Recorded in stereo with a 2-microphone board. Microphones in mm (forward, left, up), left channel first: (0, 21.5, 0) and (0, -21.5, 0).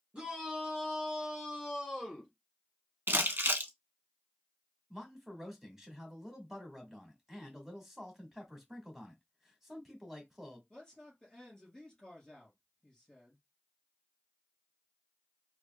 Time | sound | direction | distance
0.1 | a shout | 20° right (ahead or behind) | 1.7 m
3.1 | crumpling | 55° right (ahead or behind) | 0.7 m
4.9 | a man speaking | 5° right (ahead or behind) | 1.0 m
10.7 | a man speaking | 15° left (ahead or behind) | 3 m